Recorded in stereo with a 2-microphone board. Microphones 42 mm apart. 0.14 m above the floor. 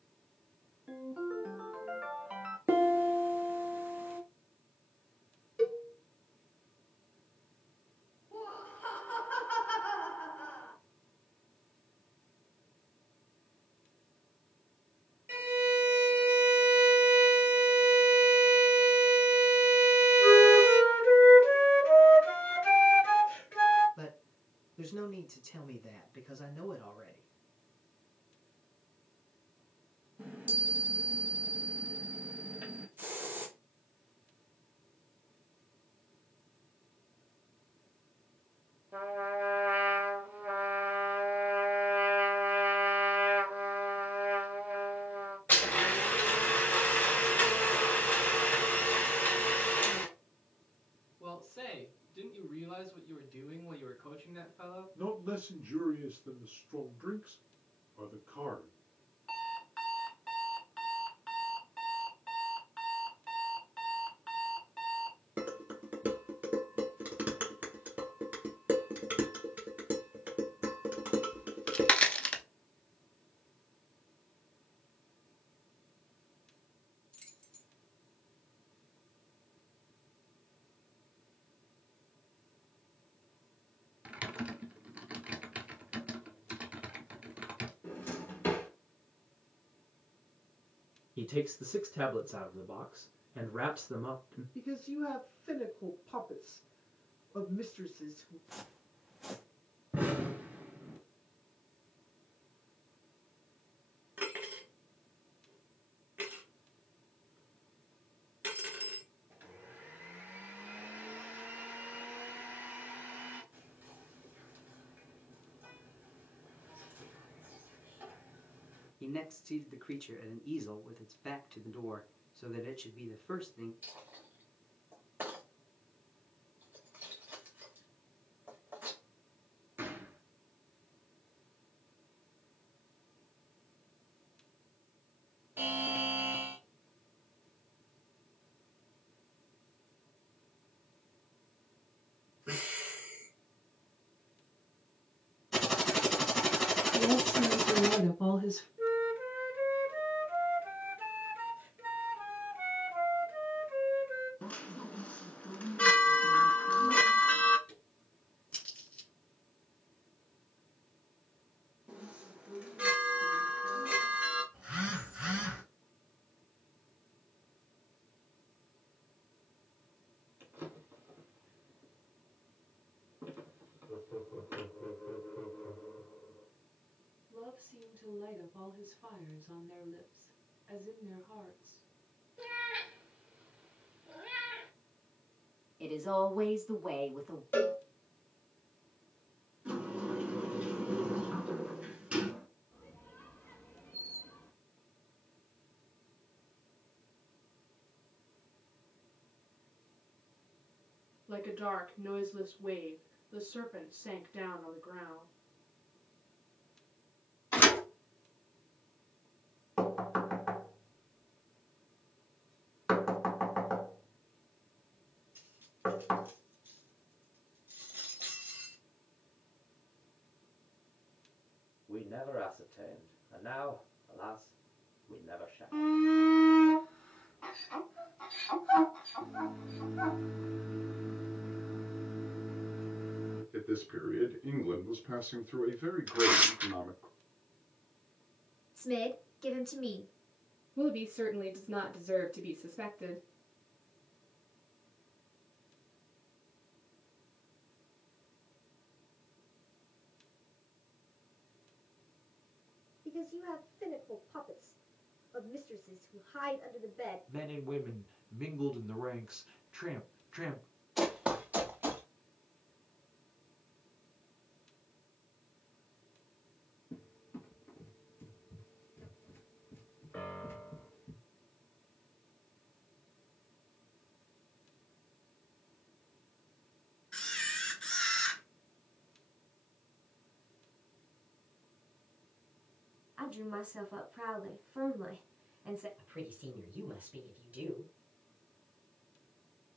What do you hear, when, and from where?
0.9 s a ringtone: 25° right (ahead or behind), 0.8 m
2.7 s a piano: 60° right (ahead or behind), 0.9 m
5.6 s a cowbell: 15° left (ahead or behind), 0.6 m
8.3 s laughter: 35° left (ahead or behind), 1.6 m
15.3 s a violin: 60° right (ahead or behind), 1.8 m
20.2 s a flute: 40° left (ahead or behind), 1.7 m
24.0 s a man speaking: 10° left (ahead or behind), 1.7 m
30.2 s a chime: 40° right (ahead or behind), 1.5 m
33.0 s a hiss: 55° right (ahead or behind), 1.1 m
38.9 s a trumpet: 45° right (ahead or behind), 0.9 m
45.5 s a blender: 50° left (ahead or behind), 1.7 m
51.2 s a man speaking: 10° left (ahead or behind), 1.7 m
55.0 s a man speaking: 30° right (ahead or behind), 1.4 m
59.3 s an alarm clock: 15° left (ahead or behind), 0.8 m
65.4 s dishes clattering: 45° right (ahead or behind), 1.3 m
71.3 s a crack: 35° left (ahead or behind), 0.5 m
77.1 s keys jangling: 25° left (ahead or behind), 0.9 m
84.0 s typing on a keyboard: 35° right (ahead or behind), 0.6 m
87.8 s a drawer: 65° left (ahead or behind), 1.4 m
91.2 s a man speaking: 30° right (ahead or behind), 1.6 m
94.5 s a woman speaking: 25° left (ahead or behind), 1.4 m
98.5 s footsteps: 5° right (ahead or behind), 0.6 m
99.9 s an explosion: 50° right (ahead or behind), 2 m
104.2 s cutlery clinking: 50° right (ahead or behind), 1.2 m
109.3 s a blender: 60° right (ahead or behind), 2 m
113.5 s whispering: 50° right (ahead or behind), 2 m
119.0 s a man speaking: 15° left (ahead or behind), 1.1 m
123.8 s a dropped coin: 50° right (ahead or behind), 1.6 m
129.8 s a gunshot: 60° right (ahead or behind), 0.9 m
135.6 s a buzzer: 60° right (ahead or behind), 0.6 m
142.5 s breathing: 40° right (ahead or behind), 1.4 m
145.5 s typing on a keyboard: 10° left (ahead or behind), 1.4 m
147.0 s a woman speaking: 35° left (ahead or behind), 1.2 m
148.8 s a flute: 50° right (ahead or behind), 0.8 m
154.4 s a chime: 35° left (ahead or behind), 0.5 m
157.7 s a crack: 35° left (ahead or behind), 1.7 m
161.9 s a chime: 30° right (ahead or behind), 1.2 m
164.5 s a phone buzzing: 25° right (ahead or behind), 1.1 m
170.4 s a drawer: 65° right (ahead or behind), 1.6 m
173.9 s laughter: 40° left (ahead or behind), 2.0 m
177.3 s a woman speaking: 45° right (ahead or behind), 2.5 m
182.4 s a cat meowing: 30° right (ahead or behind), 1.2 m
185.8 s a woman speaking: 10° right (ahead or behind), 1.3 m
187.5 s a cowbell: 55° left (ahead or behind), 1.3 m
189.7 s a sliding door: 30° right (ahead or behind), 1.3 m
191.3 s a running tap: 10° right (ahead or behind), 0.8 m
192.7 s a squeak: 75° left (ahead or behind), 1.0 m
201.3 s a woman speaking: 35° right (ahead or behind), 1.8 m
207.5 s a thud: 50° left (ahead or behind), 1.2 m
209.8 s knocking: 10° left (ahead or behind), 1.1 m
215.3 s cutlery clinking: 60° right (ahead or behind), 1.4 m
221.9 s a man speaking: 30° left (ahead or behind), 1.7 m
225.7 s a shout: 30° left (ahead or behind), 1.1 m
229.2 s a microwave: centre (ahead or behind), 0.9 m
233.5 s a man speaking: 45° right (ahead or behind), 2.5 m
236.1 s tearing paper: 40° right (ahead or behind), 0.7 m
238.8 s a woman speaking: 10° left (ahead or behind), 1.2 m
240.8 s a woman speaking: 25° right (ahead or behind), 2 m
253.1 s a woman speaking: 10° right (ahead or behind), 1.8 m
257.3 s a man speaking: 20° right (ahead or behind), 1.1 m
261.0 s running footsteps: 5° right (ahead or behind), 0.7 m; by 262.0 s 65° right (ahead or behind), 1.4 m
266.9 s a cupboard door: 60° left (ahead or behind), 1.0 m
270.1 s a piano: 45° left (ahead or behind), 1.4 m
277.1 s a camera shutter: 20° left (ahead or behind), 0.8 m
283.2 s a woman speaking: 25° right (ahead or behind), 1.5 m
286.0 s a woman speaking: 40° right (ahead or behind), 2.5 m